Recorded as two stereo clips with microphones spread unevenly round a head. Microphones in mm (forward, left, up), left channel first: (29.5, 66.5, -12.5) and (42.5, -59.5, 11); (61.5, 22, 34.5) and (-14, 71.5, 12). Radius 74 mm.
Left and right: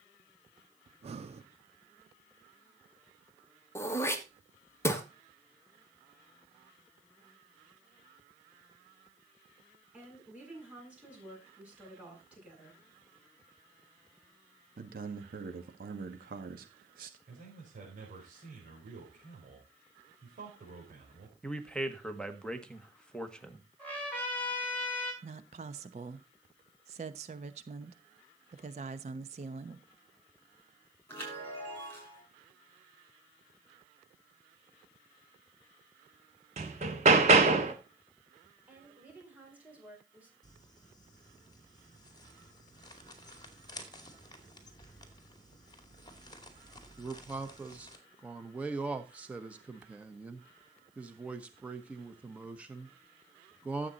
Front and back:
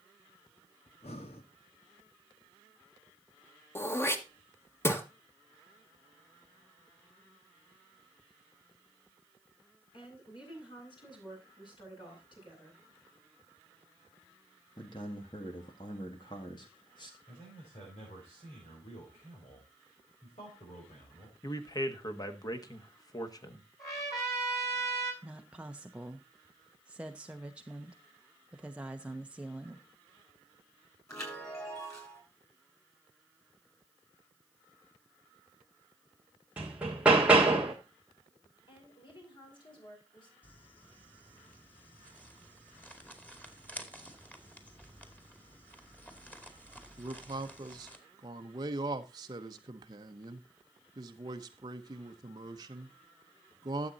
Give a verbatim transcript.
And leaving Hans to his work, we started off together. A dun herd of armored cars passed. As Amos had never seen a real camel, he fought the rope animal. He repaid her by breaking her fortune. Not possible, said Sir Richmond, with his eyes on the ceiling. And leaving Hans to his work was... Your papa's gone way off, said his companion, his voice breaking with emotion. Gone,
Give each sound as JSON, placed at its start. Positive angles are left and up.
{"t": 0.9, "sound": "breathing", "azimuth_deg": -50, "distance_m": 1.1}
{"t": 3.8, "sound": "throat clearing", "azimuth_deg": 35, "distance_m": 1.6}
{"t": 9.9, "sound": "a woman speaking", "azimuth_deg": -5, "distance_m": 9.5}
{"t": 14.8, "sound": "a man speaking", "azimuth_deg": -90, "distance_m": 2.0}
{"t": 17.3, "sound": "a man speaking", "azimuth_deg": -70, "distance_m": 4.5}
{"t": 21.4, "sound": "a man speaking", "azimuth_deg": 15, "distance_m": 1.5}
{"t": 23.8, "sound": "a trumpet", "azimuth_deg": 20, "distance_m": 7.0}
{"t": 25.2, "sound": "a woman speaking", "azimuth_deg": -135, "distance_m": 0.8}
{"t": 31.1, "sound": "a chime", "azimuth_deg": 25, "distance_m": 7.5}
{"t": 36.6, "sound": "hammering", "azimuth_deg": -130, "distance_m": 1.5}
{"t": 38.7, "sound": "a woman speaking", "azimuth_deg": -5, "distance_m": 4.5}
{"t": 40.4, "sound": "crumpling", "azimuth_deg": 40, "distance_m": 2.5}
{"t": 47.0, "sound": "a man speaking", "azimuth_deg": -170, "distance_m": 0.9}